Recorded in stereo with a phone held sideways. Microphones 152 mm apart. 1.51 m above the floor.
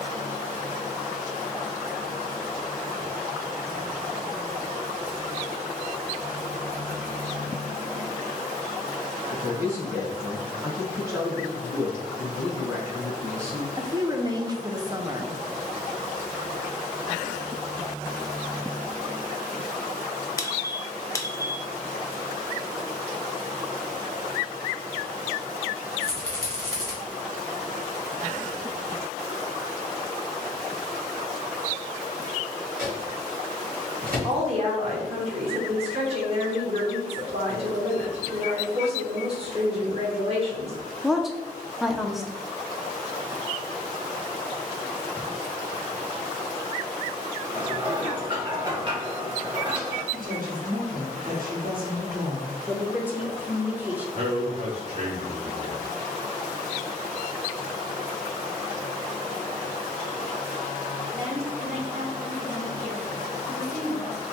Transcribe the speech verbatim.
There is a gate, I can pitch out a bit of wood in any direction that we see. Have you remained for the summer? All the Allied countries have been stretching their meager meat supply to a limit, and they are enforcing the most stringent regulations. What? I asked. The liberty of communication. Harold has changed.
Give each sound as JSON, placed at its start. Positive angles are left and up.
{"t": 9.3, "sound": "a man speaking", "side_deg": -20, "distance_m": 1.3}
{"t": 13.8, "sound": "a woman speaking", "side_deg": -25, "distance_m": 0.5}
{"t": 20.4, "sound": "a squeak", "side_deg": 20, "distance_m": 0.5}
{"t": 26.0, "sound": "a rattle", "side_deg": -25, "distance_m": 1.3}
{"t": 32.8, "sound": "a microwave", "side_deg": -75, "distance_m": 1.0}
{"t": 34.2, "sound": "a woman speaking", "side_deg": -40, "distance_m": 1.2}
{"t": 41.0, "sound": "a woman speaking", "side_deg": 0, "distance_m": 0.5}
{"t": 47.5, "sound": "dishes clattering", "side_deg": -30, "distance_m": 1.5}
{"t": 50.1, "sound": "a woman speaking", "side_deg": -65, "distance_m": 1.6}
{"t": 52.7, "sound": "a woman speaking", "side_deg": -10, "distance_m": 0.8}
{"t": 54.1, "sound": "a man speaking", "side_deg": -50, "distance_m": 0.7}
{"t": 61.1, "sound": "a woman speaking", "side_deg": -45, "distance_m": 1.4}